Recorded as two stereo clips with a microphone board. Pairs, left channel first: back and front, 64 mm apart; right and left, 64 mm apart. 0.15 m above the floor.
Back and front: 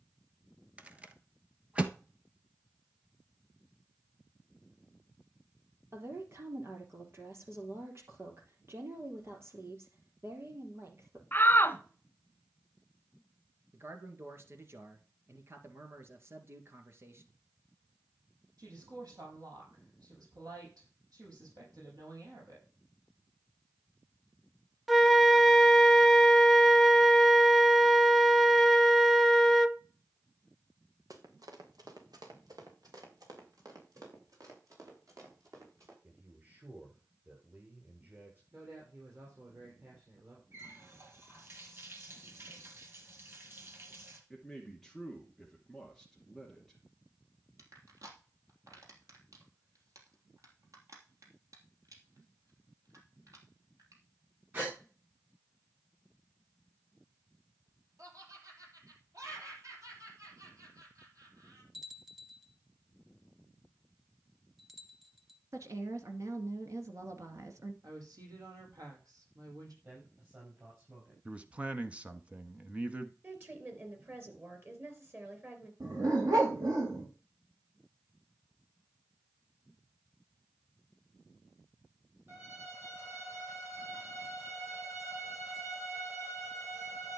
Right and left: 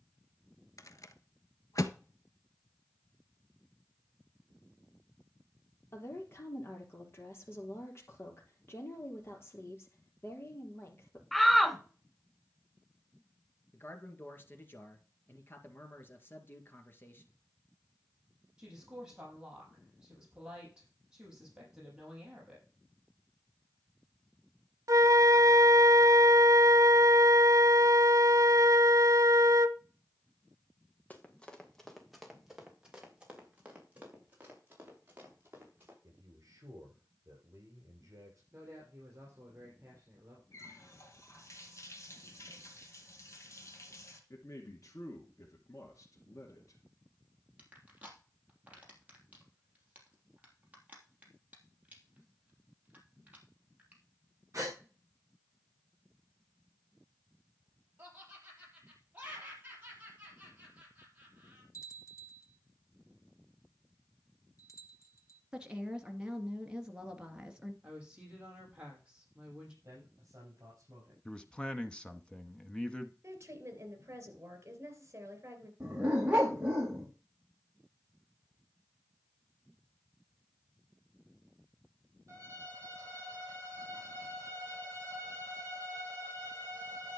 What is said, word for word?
A very common article of dress was a large cloak, generally without sleeves, varying in length, but Ah! The guardroom door stood ajar, and he caught the murmurs of subdued conversation. She discoursed on Locke. She was polite. She was suspected of knowing Arabic. Yet he was sure that Lee and Jack's... No doubt he was also a very passionate lover. It may be true, if it must, let it. Such airs are now known as lullabies, or... I was seated on our packs, my winch... Then a sudden thought smote him. He was planning something, and either... Their treatment in the present work is necessarily fragmented.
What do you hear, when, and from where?
0.8 s a rattle: 70° right, 1.1 m
5.9 s a woman speaking: 45° right, 3.5 m
11.3 s a shout: 175° right, 1.2 m
13.7 s a man speaking: 40° right, 2 m
18.6 s a woman speaking: 15° left, 5 m
24.9 s a flute: 90° left, 0.6 m
31.1 s running footsteps: 25° right, 2.5 m; by 35.9 s 35° left, 7 m
36.0 s a man speaking: 60° left, 8 m
38.5 s a man speaking: 45° left, 3.5 m
40.5 s a running tap: 50° right, 3 m
44.3 s a man speaking: 95° right, 2.5 m
47.6 s crushing: 25° left, 3 m
54.5 s a gasp: 55° left, 7.5 m
58.0 s laughter: 30° left, 5 m
61.7 s a bell: 85° right, 2 m
65.5 s a woman speaking: 15° left, 2.0 m
67.8 s a woman speaking: 15° left, 4.5 m
69.8 s a man speaking: 50° left, 5.5 m
71.2 s a man speaking: 35° right, 1.1 m
73.2 s a woman speaking: 50° left, 3.5 m
75.8 s a dog barking: 25° left, 4.5 m
82.3 s a violin: 50° left, 6.5 m